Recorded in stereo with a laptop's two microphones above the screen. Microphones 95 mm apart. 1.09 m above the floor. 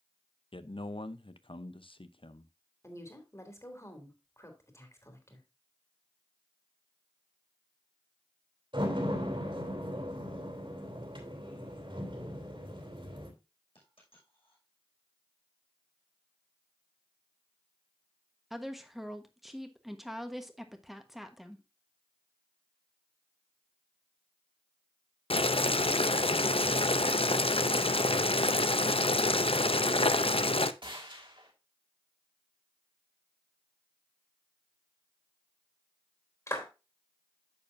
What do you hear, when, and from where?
0.5 s a man speaking: 70° left (ahead or behind), 0.7 m
2.8 s a woman speaking: 30° left (ahead or behind), 3 m
8.7 s a door slam: 65° right (ahead or behind), 3.5 m
13.8 s a dropped coin: 75° left (ahead or behind), 5.5 m
18.5 s a woman speaking: centre (ahead or behind), 1.3 m
25.3 s boiling: 80° left, 0.5 m
30.8 s a gunshot: 60° right (ahead or behind), 2.5 m
36.5 s a clap: 30° left (ahead or behind), 3 m